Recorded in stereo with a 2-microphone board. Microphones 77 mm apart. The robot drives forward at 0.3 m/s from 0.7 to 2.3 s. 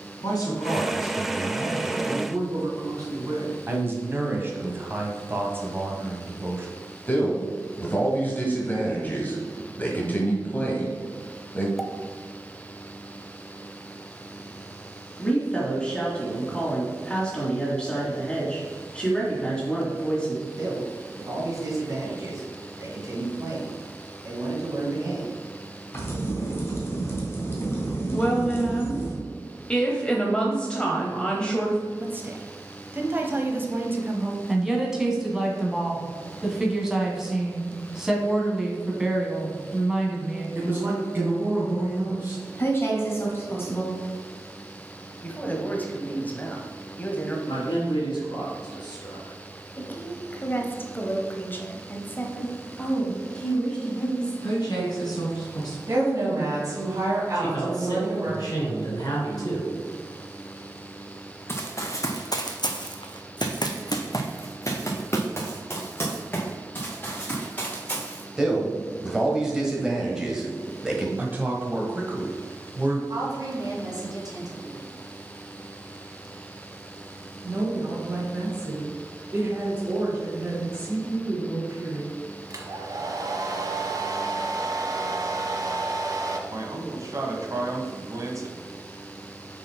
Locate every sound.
0.2 s a man speaking: 55° left (ahead or behind), 3 m; by 1.9 s 60° left (ahead or behind), 3 m
2.0 s a man speaking: 50° right (ahead or behind), 2.5 m
3.7 s a man speaking: 30° right (ahead or behind), 1.5 m
7.1 s a man speaking: 25° left (ahead or behind), 1.5 m
11.8 s a pop: centre (ahead or behind), 0.7 m
15.2 s a woman speaking: 10° left (ahead or behind), 1.7 m
20.6 s a man speaking: 45° right (ahead or behind), 2.5 m
25.9 s a crack: 35° left (ahead or behind), 2.5 m
28.1 s a woman speaking: 10° left (ahead or behind), 1.1 m
32.0 s a woman speaking: 25° right (ahead or behind), 1.1 m
34.5 s a woman speaking: 5° right (ahead or behind), 1.6 m
40.5 s a man speaking: 30° right (ahead or behind), 2.5 m
42.6 s a woman speaking: 35° left (ahead or behind), 2.5 m
45.2 s a man speaking: 20° left (ahead or behind), 1.2 m
47.5 s a man speaking: 65° left (ahead or behind), 2.5 m
49.8 s a woman speaking: 25° left (ahead or behind), 1.1 m
52.4 s a woman speaking: 10° left (ahead or behind), 2.5 m
54.4 s a woman speaking: 60° left (ahead or behind), 3 m
55.9 s a woman speaking: 50° right (ahead or behind), 2 m
57.3 s a man speaking: 50° left (ahead or behind), 2.5 m
61.5 s running footsteps: 35° left (ahead or behind), 1.2 m; by 68.2 s 20° left (ahead or behind), 3.5 m
68.4 s a man speaking: 10° right (ahead or behind), 1.2 m
71.2 s a man speaking: 20° right (ahead or behind), 1.6 m
73.1 s a woman speaking: 55° right (ahead or behind), 2.5 m
77.4 s a woman speaking: 35° right (ahead or behind), 3 m
82.5 s a hair dryer: 50° right (ahead or behind), 1.0 m
86.5 s a man speaking: 45° right (ahead or behind), 1.3 m